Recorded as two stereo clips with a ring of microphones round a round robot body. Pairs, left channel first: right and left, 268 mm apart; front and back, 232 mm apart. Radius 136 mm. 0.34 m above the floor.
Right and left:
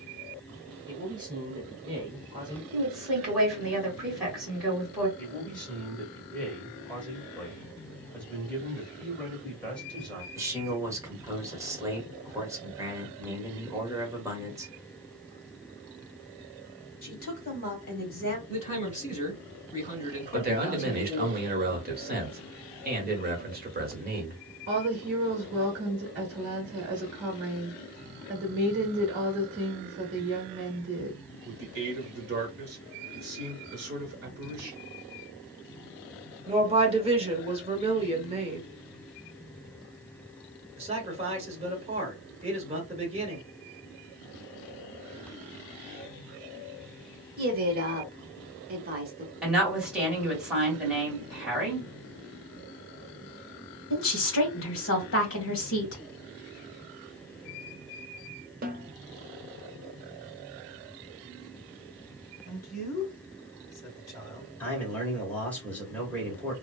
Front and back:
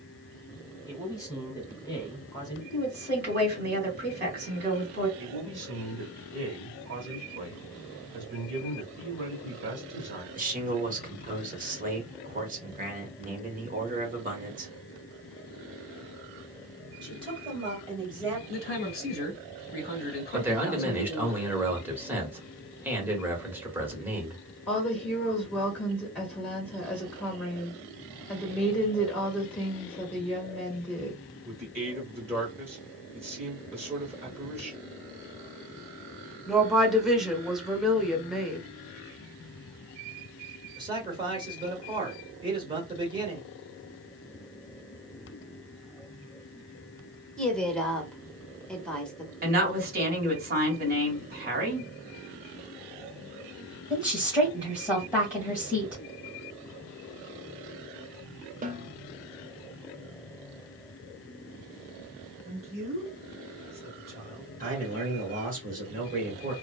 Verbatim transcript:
It will be seen that the A positive. You would slink away from the other prefix and go with boy. It will be seen that the A positive boy has been given the theoretically best design. The shingle was composed of slate, quartz, and granite, named in the order of abundance. She took them up and examined. In the time of Caesar, three hundred twenty. But they're undiminished only in a relative sense, and in reference to present need. All the heroes welcomed Atalanta as a comrade, and the maiden did all the things that the young men did. With the aid of the darkness, it seemed a sort of apparition. Nor by division was vermilion made. The sacrifice is but a part. It is but the beginning. Give it up, advised them. And notwithstanding you had signed the name Harry? Then she straightened herself back in her seat. And you? Said the child. Time in learning the loss was of no great importance.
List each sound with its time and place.
0.9 s a man speaking: 45° left, 1.6 m
2.7 s a woman speaking: straight behind, 1.8 m
5.2 s a man speaking: 175° right, 1.4 m
10.3 s a man speaking: 160° left, 1.0 m
17.0 s a woman speaking: 120° right, 1.8 m
18.5 s a man speaking: 25° right, 1.2 m
20.3 s a man speaking: 105° left, 1.1 m
24.7 s a woman speaking: 85° left, 1.1 m
31.4 s a man speaking: 105° left, 1.1 m
36.5 s a woman speaking: 95° left, 0.9 m
40.8 s a man speaking: 130° left, 1.2 m
47.4 s a woman speaking: 85° left, 1.0 m
49.4 s a woman speaking: 175° left, 1.6 m
53.9 s a woman speaking: 100° right, 1.2 m
58.6 s a snare drum: 135° left, 0.7 m
62.5 s a man speaking: 160° right, 1.2 m
64.6 s a man speaking: 170° right, 1.5 m